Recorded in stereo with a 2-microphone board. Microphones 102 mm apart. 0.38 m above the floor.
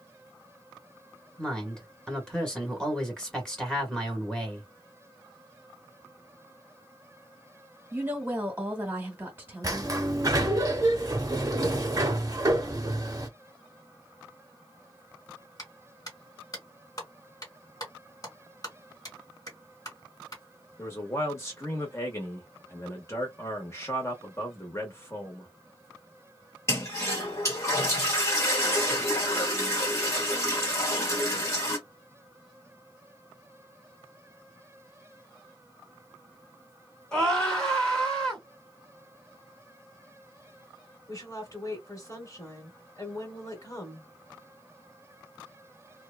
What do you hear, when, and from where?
1.4 s a woman speaking: 10° left (ahead or behind), 1.5 m
7.9 s a woman speaking: 20° right (ahead or behind), 1.0 m
9.6 s a sliding door: 35° right (ahead or behind), 0.6 m
15.6 s a clap: 40° left (ahead or behind), 1.7 m
20.8 s a man speaking: 30° left (ahead or behind), 0.9 m
26.7 s a toilet flushing: 30° left (ahead or behind), 1.2 m
37.1 s a scream: 10° left (ahead or behind), 1.5 m
41.1 s a woman speaking: 35° left (ahead or behind), 1.5 m